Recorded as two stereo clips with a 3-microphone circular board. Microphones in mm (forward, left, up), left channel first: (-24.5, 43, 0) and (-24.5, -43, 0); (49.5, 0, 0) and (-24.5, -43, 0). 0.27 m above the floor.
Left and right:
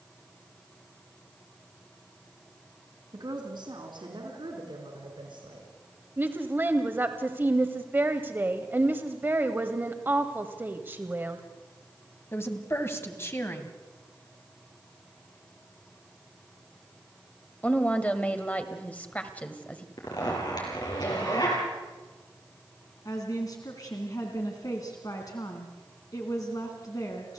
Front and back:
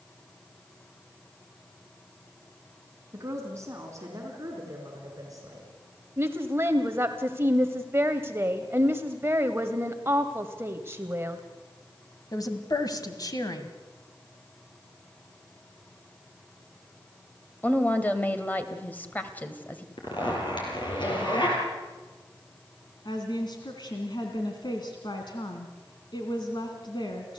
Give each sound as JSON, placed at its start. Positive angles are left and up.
{"t": 3.1, "sound": "a woman speaking", "azimuth_deg": -100, "distance_m": 3.0}
{"t": 6.2, "sound": "a woman speaking", "azimuth_deg": -130, "distance_m": 1.1}
{"t": 12.3, "sound": "a woman speaking", "azimuth_deg": 40, "distance_m": 2.0}
{"t": 17.6, "sound": "a woman speaking", "azimuth_deg": 50, "distance_m": 1.5}
{"t": 20.0, "sound": "a zipper", "azimuth_deg": 50, "distance_m": 6.0}
{"t": 23.1, "sound": "a woman speaking", "azimuth_deg": 50, "distance_m": 2.0}